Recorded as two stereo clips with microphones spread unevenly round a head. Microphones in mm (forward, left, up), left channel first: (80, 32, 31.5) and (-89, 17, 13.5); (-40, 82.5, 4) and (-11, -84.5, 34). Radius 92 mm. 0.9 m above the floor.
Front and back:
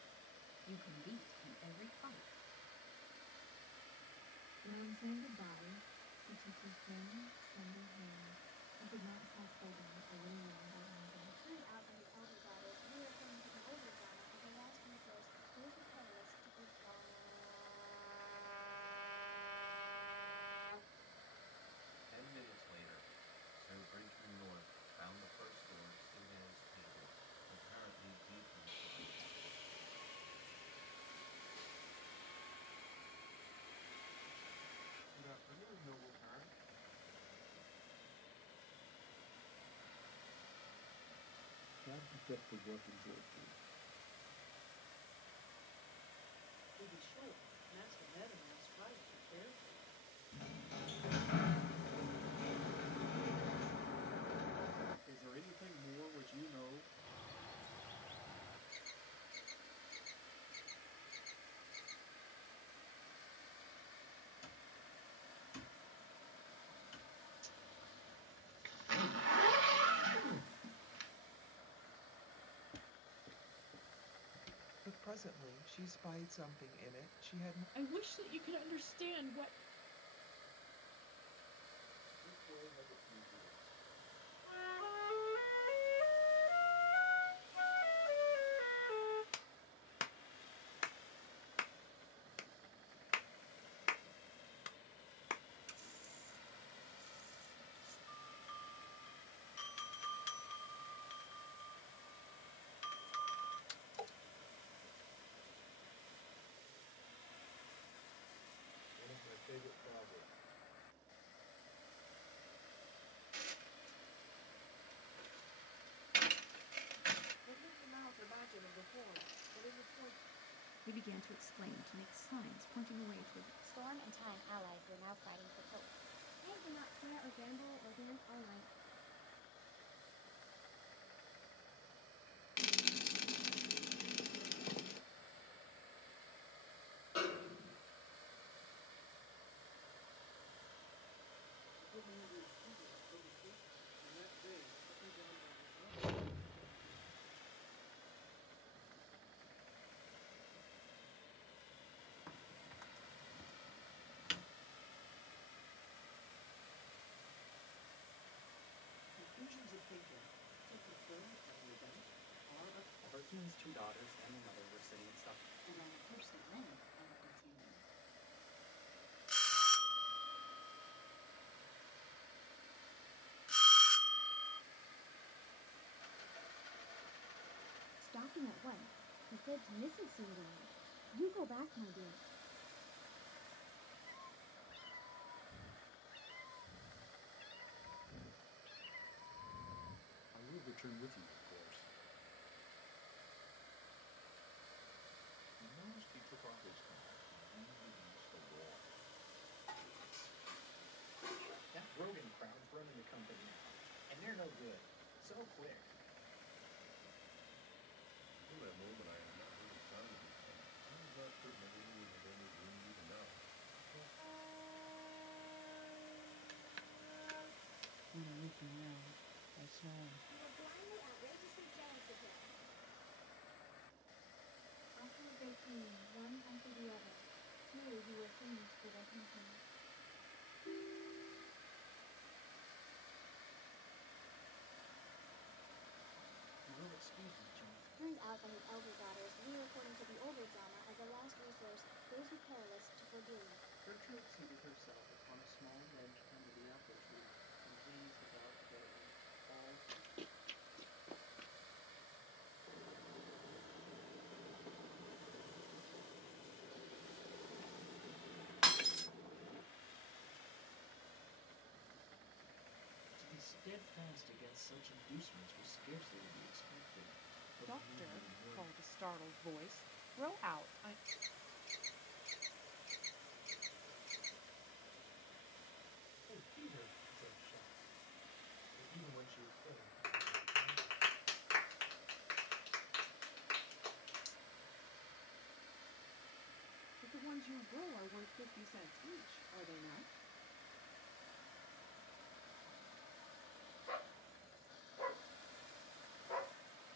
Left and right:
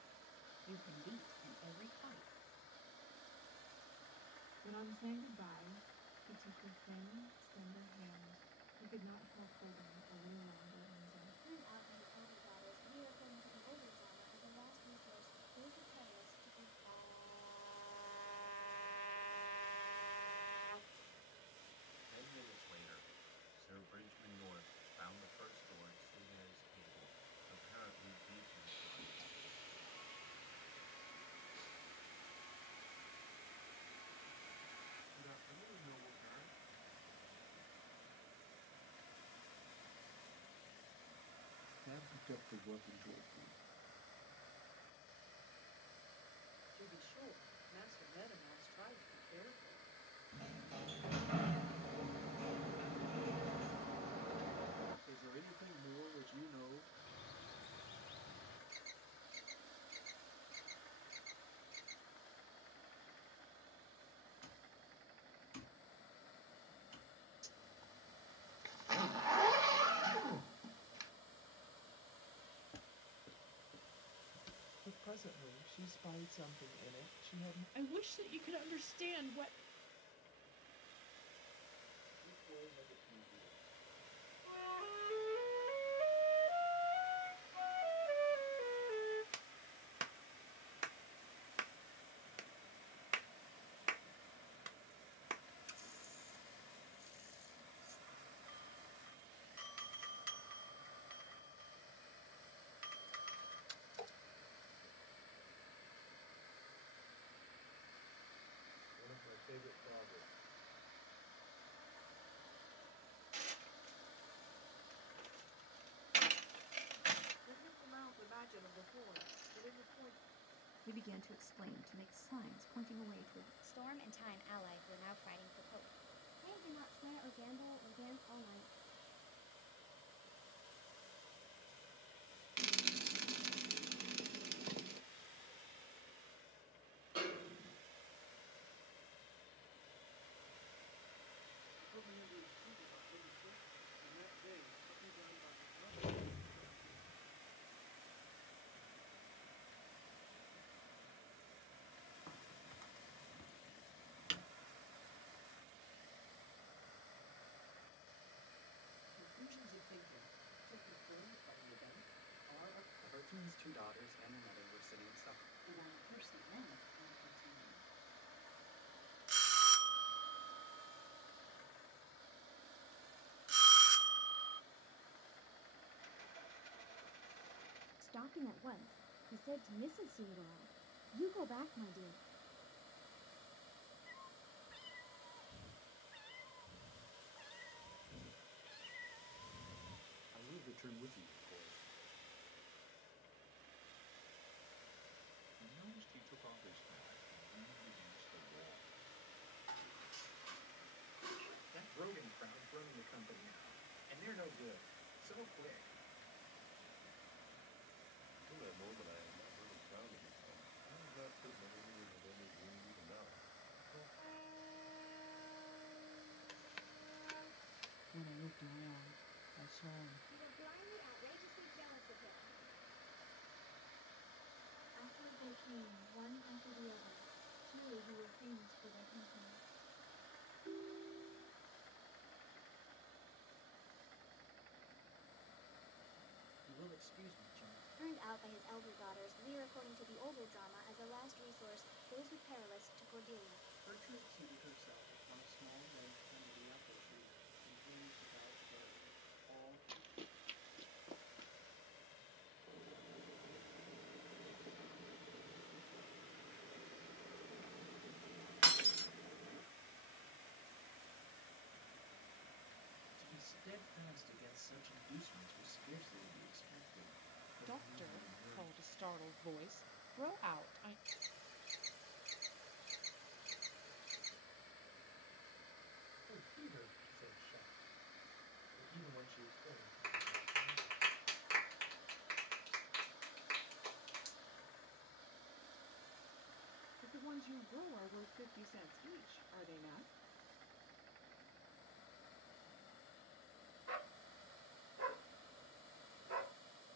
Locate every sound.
0.7 s a woman speaking: 30° right, 1.2 m
4.6 s a woman speaking: 125° right, 1.0 m
11.4 s a woman speaking: 125° right, 1.0 m
16.8 s a trumpet: 65° right, 1.6 m
22.1 s a man speaking: 65° right, 3 m
28.7 s sawing: 30° right, 2.5 m
35.1 s a man speaking: 60° right, 3 m
41.9 s a man speaking: 65° right, 1.0 m
46.8 s a woman speaking: 60° right, 2 m
50.3 s a sliding door: 20° right, 1.0 m
55.1 s a man speaking: 90° right, 0.9 m
57.0 s a bird: 85° left, 0.5 m
58.7 s an alarm: 60° right, 2.5 m
64.4 s an alarm clock: 35° right, 2.5 m
67.4 s a zipper: 150° right, 0.8 m
72.7 s footsteps: 25° left, 0.9 m; by 74.7 s 165° left, 1.0 m
74.8 s a woman speaking: 100° left, 0.9 m
77.8 s a woman speaking: 130° right, 0.7 m
82.2 s a man speaking: 55° right, 2.5 m
84.5 s a flute: 25° right, 0.9 m
89.3 s a clap: 35° right, 0.7 m
95.7 s a running tap: 160° right, 0.9 m
98.1 s a doorbell: 40° right, 2 m
103.7 s a splash: 55° right, 3 m
109.0 s a man speaking: 35° right, 3 m
113.3 s dishes clattering: 125° right, 0.7 m
117.5 s a woman speaking: 50° right, 1.5 m
119.2 s a dropped coin: 45° right, 2.5 m
120.9 s a woman speaking: straight ahead, 0.9 m
123.6 s a woman speaking: 130° left, 0.6 m
126.4 s a woman speaking: 20° right, 1.5 m
132.6 s frying: 40° right, 0.6 m
137.2 s a snare drum: 35° right, 2.5 m
141.8 s a man speaking: 65° right, 1.8 m
145.9 s a whoosh: 100° left, 0.6 m
152.3 s a crack: 85° right, 1.7 m
159.1 s a man speaking: 45° right, 2.5 m
163.0 s a man speaking: 55° right, 1.6 m
165.7 s a woman speaking: 40° right, 2.5 m
169.3 s a bell: 85° right, 0.6 m
176.0 s a rattle: 55° right, 3 m
178.0 s a woman speaking: 145° right, 0.5 m
184.1 s a cat meowing: 10° right, 0.7 m
190.3 s a man speaking: straight ahead, 0.7 m
195.6 s a man speaking: 65° right, 1.0 m
199.7 s dishes clattering: 75° right, 1.5 m
201.7 s a man speaking: 55° right, 2.5 m
208.4 s a man speaking: 135° right, 1.1 m
214.2 s a flute: 70° right, 2 m
216.5 s chewing: 160° right, 0.7 m
218.1 s a woman speaking: 150° left, 0.7 m
220.3 s a woman speaking: 30° right, 3 m
224.9 s a woman speaking: 65° right, 2.5 m
230.7 s a ringtone: 35° right, 0.9 m
236.7 s a man speaking: 25° right, 1.1 m
238.0 s a woman speaking: 175° left, 0.7 m
243.9 s a woman speaking: 40° right, 2 m
249.9 s running footsteps: 120° right, 1.4 m; by 251.5 s 65° right, 1.0 m
252.7 s boiling: 55° right, 1.4 m
258.6 s breaking glass: 85° right, 1.4 m
263.2 s a man speaking: 40° right, 2 m
267.7 s a woman speaking: 125° right, 0.5 m
271.1 s an alarm: 120° right, 1.7 m
276.3 s a man speaking: 50° right, 3 m
280.0 s a clap: 35° right, 2 m
287.0 s a woman speaking: 85° right, 1.1 m
293.9 s a dog barking: 60° right, 1.7 m